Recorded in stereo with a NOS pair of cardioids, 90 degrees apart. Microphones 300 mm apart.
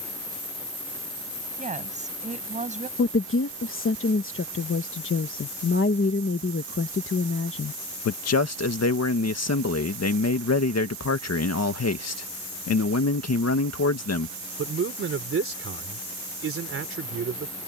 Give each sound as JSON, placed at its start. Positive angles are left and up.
{"t": 1.6, "sound": "a woman speaking", "azimuth_deg": -25}
{"t": 3.0, "sound": "a woman speaking", "azimuth_deg": 45}
{"t": 8.1, "sound": "a man speaking", "azimuth_deg": 60}
{"t": 14.6, "sound": "a man speaking", "azimuth_deg": -45}